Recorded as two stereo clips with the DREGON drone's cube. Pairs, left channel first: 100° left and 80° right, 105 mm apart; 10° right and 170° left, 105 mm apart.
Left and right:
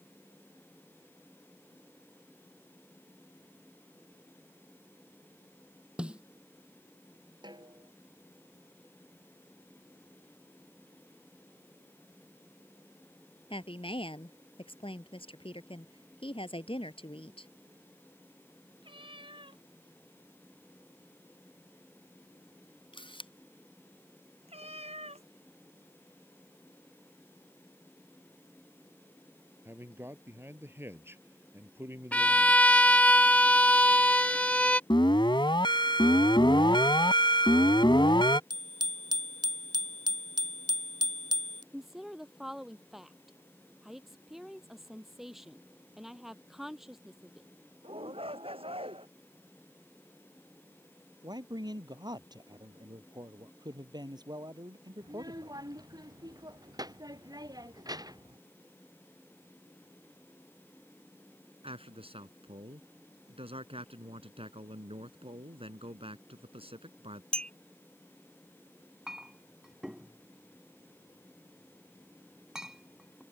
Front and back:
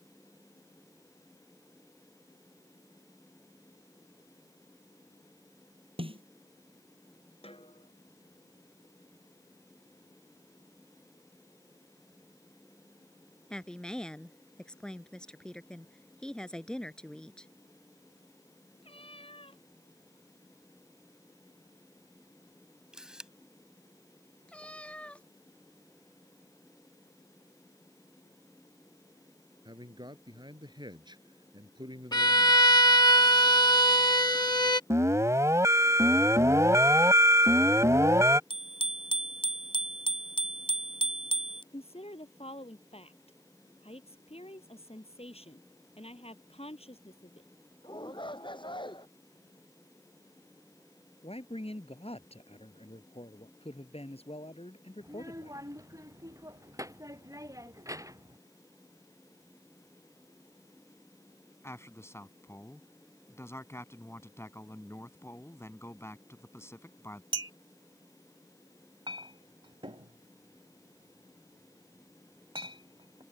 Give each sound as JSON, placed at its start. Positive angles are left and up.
{"t": 6.0, "sound": "a snare drum", "azimuth_deg": -160}
{"t": 7.4, "sound": "a snare drum", "azimuth_deg": -35}
{"t": 13.5, "sound": "a woman speaking", "azimuth_deg": 70}
{"t": 18.8, "sound": "a cat meowing", "azimuth_deg": -40}
{"t": 22.9, "sound": "a camera shutter", "azimuth_deg": 85}
{"t": 24.5, "sound": "a cat meowing", "azimuth_deg": -90}
{"t": 29.6, "sound": "a man speaking", "azimuth_deg": -145}
{"t": 32.1, "sound": "a violin", "azimuth_deg": 25}
{"t": 34.9, "sound": "an alarm", "azimuth_deg": 115}
{"t": 38.5, "sound": "a bicycle bell", "azimuth_deg": -40}
{"t": 41.7, "sound": "a woman speaking", "azimuth_deg": 10}
{"t": 47.8, "sound": "a shout", "azimuth_deg": -50}
{"t": 51.2, "sound": "a man speaking", "azimuth_deg": -30}
{"t": 55.0, "sound": "a child speaking", "azimuth_deg": -130}
{"t": 61.6, "sound": "a man speaking", "azimuth_deg": -75}
{"t": 67.3, "sound": "a clink", "azimuth_deg": 175}
{"t": 69.1, "sound": "a clink", "azimuth_deg": -165}